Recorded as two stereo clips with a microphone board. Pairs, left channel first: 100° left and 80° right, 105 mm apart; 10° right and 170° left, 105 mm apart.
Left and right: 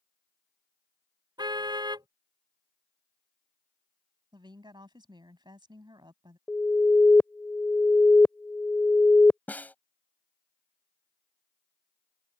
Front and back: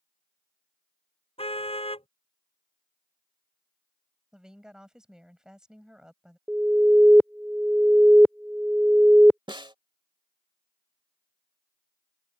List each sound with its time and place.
1.4 s a car horn: 35° right
4.3 s a woman speaking: 110° right
6.5 s an alarm: 120° left
9.5 s a snare drum: 170° left